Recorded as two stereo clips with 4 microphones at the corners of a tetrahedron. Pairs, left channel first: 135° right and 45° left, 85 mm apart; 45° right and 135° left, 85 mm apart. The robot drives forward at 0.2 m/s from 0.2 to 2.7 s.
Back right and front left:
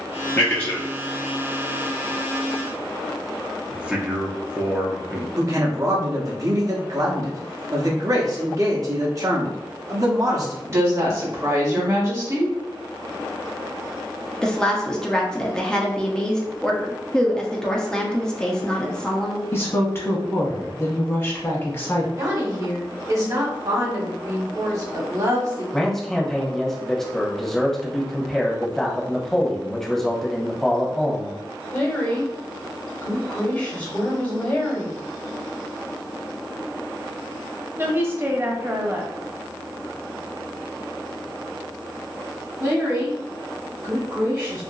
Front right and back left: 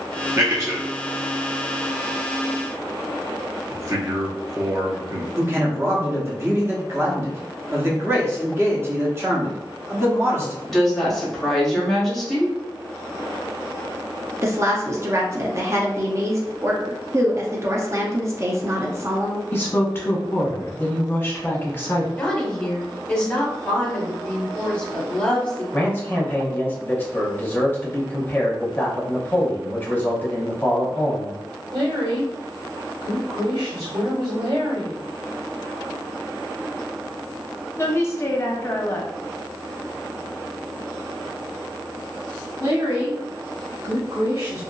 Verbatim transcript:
Negative. Figure four. Who can have robbed it of the beauty that gladdened it, of the grace and gaiety that charmed it, of the modesty? Does that surprise your majesty? This last was directed at the head of the amazed porter, who, as the door slammed in his face, nodded solemnly. He spoke to a porter, then he rushed back excited. Johnny here is not fond of green forest, but loves the... Grant's campaign against Vicksburg deserves to be compared with that of Napoleon, which resulted in the fall of Ulm. Larry? Good gracious, where was Larry? No, he stayed after I left. Larry? Good gracious.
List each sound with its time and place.
0.4 s a man speaking: 165° left, 0.6 m; by 0.8 s 170° left, 0.6 m
3.7 s a man speaking: 110° left, 0.8 m
5.4 s a man speaking: 80° left, 0.9 m
10.7 s a woman speaking: 35° left, 1.1 m
14.4 s a woman speaking: 145° left, 0.5 m
19.5 s a woman speaking: 90° right, 0.9 m
22.2 s a woman speaking: 25° left, 1.2 m
25.7 s a man speaking: 55° right, 0.8 m
31.7 s a woman speaking: 150° left, 1.9 m
37.8 s a woman speaking: 5° right, 0.6 m
42.6 s a woman speaking: 90° left, 1.7 m